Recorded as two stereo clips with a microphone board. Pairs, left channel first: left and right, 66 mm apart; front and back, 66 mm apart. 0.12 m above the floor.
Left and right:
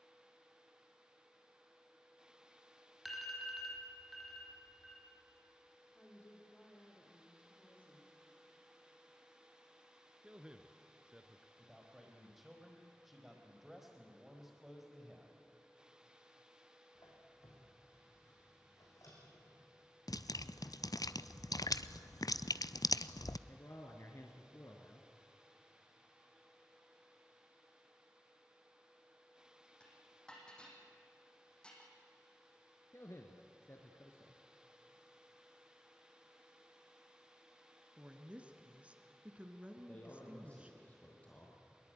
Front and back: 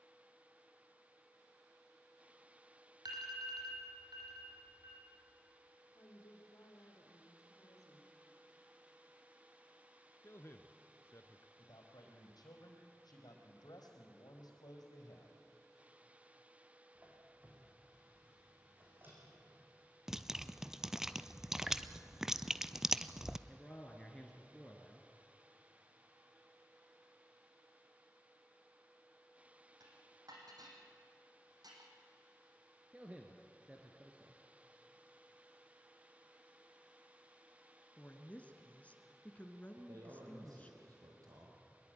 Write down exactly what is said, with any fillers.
Kill him, Cedric. Without frightening the children, she got them dressed in the warmest clothes they had. Overall, on your hands before, though. Kill him, Cedric Koso. Or in this case, we could readily distinguish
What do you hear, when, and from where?
3.0 s an alarm: straight behind, 3.5 m
6.0 s a woman speaking: 25° left, 4.5 m
10.2 s a man speaking: 20° right, 1.3 m
11.6 s a man speaking: 5° right, 4.5 m
16.9 s a squeak: 120° left, 5.5 m
20.1 s dripping: 100° left, 0.5 m
23.5 s a man speaking: 80° left, 2.0 m
29.8 s dishes clattering: 165° left, 4 m
32.9 s a man speaking: 120° left, 1.7 m
38.0 s a woman speaking: 40° right, 1.7 m
39.8 s a man speaking: 160° left, 4 m